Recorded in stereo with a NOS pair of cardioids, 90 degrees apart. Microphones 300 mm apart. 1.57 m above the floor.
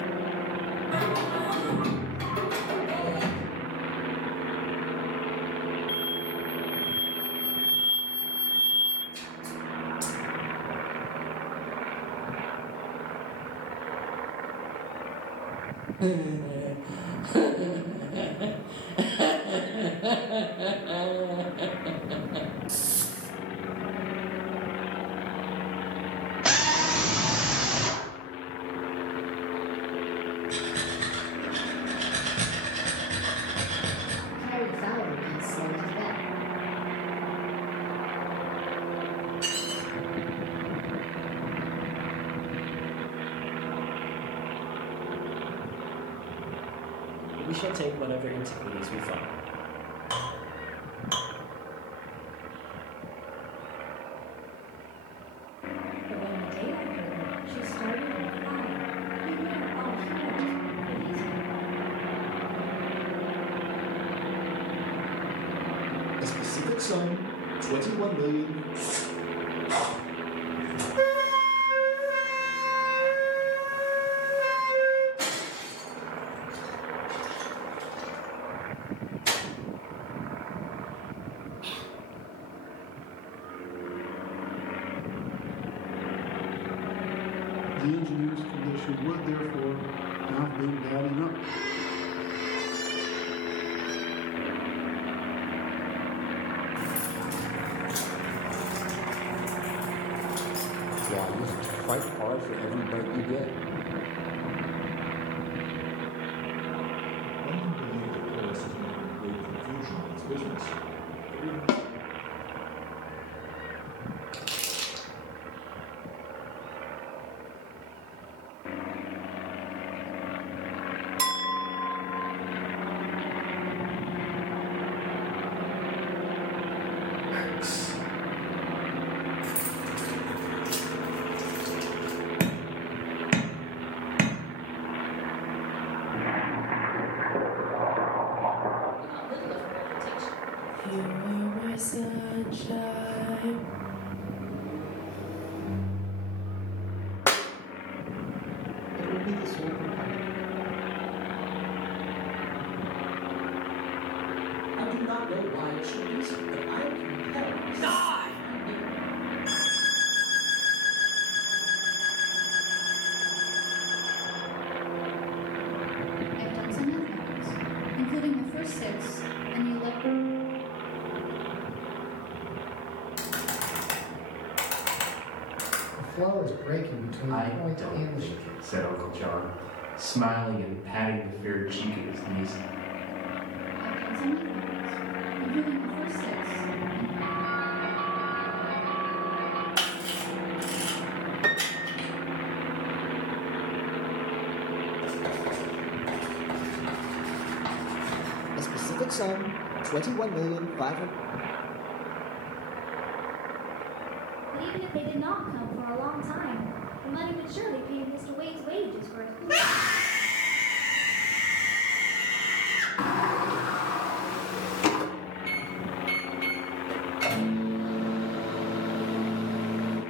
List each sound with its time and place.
0.9 s singing: 60° right, 2.5 m
5.9 s an explosion: 55° left, 0.6 m
9.1 s a splash: 25° right, 2 m
16.0 s laughter: 15° right, 1.1 m
22.7 s a whoosh: 45° right, 0.7 m
26.4 s a scream: 5° right, 1.3 m
30.5 s breathing: 25° right, 0.9 m
34.3 s a woman speaking: 25° left, 1.0 m
39.4 s dishes clattering: 65° right, 2.5 m
47.4 s a man speaking: 25° right, 0.8 m
50.1 s a clink: 30° right, 2.0 m
56.1 s a woman speaking: 20° right, 1.3 m
60.4 s a snare drum: 65° right, 0.5 m
66.2 s a man speaking: 45° right, 1.1 m
68.8 s a zipper: 35° right, 2.5 m
71.0 s a flute: 10° right, 1.0 m
75.2 s breaking glass: 30° right, 2 m
81.6 s whispering: 60° right, 0.9 m
87.8 s a man speaking: 60° left, 0.8 m
91.4 s a squeak: 55° right, 1.5 m
96.8 s keys jangling: 45° left, 1.7 m
101.1 s a man speaking: 20° left, 0.6 m
107.4 s a man speaking: 30° right, 0.8 m
111.7 s a snare drum: 70° left, 0.6 m
114.3 s crumpling: 50° right, 1.1 m
121.2 s a clink: 55° right, 2.5 m
127.3 s whispering: 45° right, 1.1 m
129.4 s keys jangling: 15° right, 1.9 m
132.4 s hammering: 25° right, 0.9 m
136.1 s boiling: 25° right, 1.0 m
139.0 s a woman speaking: 35° right, 1.8 m
140.6 s singing: 20° left, 1.1 m
143.7 s a microwave: 60° right, 1.5 m
147.3 s a clap: 5° left, 0.6 m
149.0 s a man speaking: 10° right, 0.8 m
154.8 s a man speaking: 30° right, 1.8 m
157.8 s a shout: 60° right, 0.8 m
159.5 s a violin: 20° left, 1.6 m
166.4 s a woman speaking: 25° left, 1.3 m
170.0 s a piano: 45° right, 1.4 m
173.2 s typing on a keyboard: 45° left, 1.3 m
176.0 s a man speaking: 45° left, 1.6 m
177.3 s a man speaking: 55° right, 2.5 m
183.8 s a woman speaking: 60° right, 1.4 m
187.1 s a bell: 55° right, 0.9 m
189.8 s a camera shutter: 10° right, 1.9 m
191.4 s a piano: 45° right, 1.9 m
195.0 s writing: 50° right, 2.5 m
198.6 s a man speaking: 15° left, 0.5 m
204.5 s a woman speaking: 45° right, 0.7 m
209.4 s a scream: 60° left, 1.2 m
213.0 s a sliding door: 55° left, 0.8 m
215.5 s a microwave: 10° right, 1.9 m